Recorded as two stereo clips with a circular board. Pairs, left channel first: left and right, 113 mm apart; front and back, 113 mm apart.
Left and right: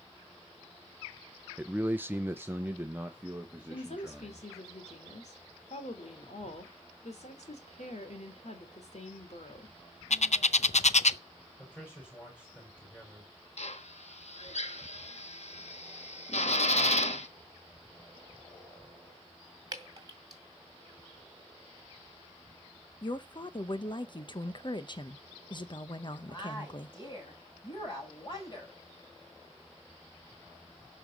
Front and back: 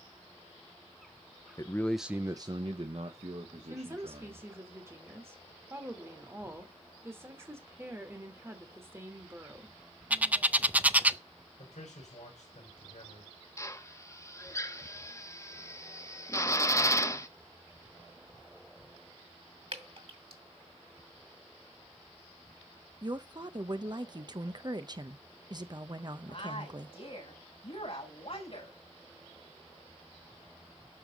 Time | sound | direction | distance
1.6 | a man speaking | 20° right | 0.8 m
3.7 | a woman speaking | 110° left | 2.5 m
10.1 | a bird | 105° left | 0.5 m
11.6 | a man speaking | 20° left | 6 m
13.6 | a drill | 65° left | 1.1 m
19.7 | dripping | 145° right | 2 m
23.0 | a woman speaking | 130° left | 0.9 m
26.3 | a woman speaking | 40° left | 7 m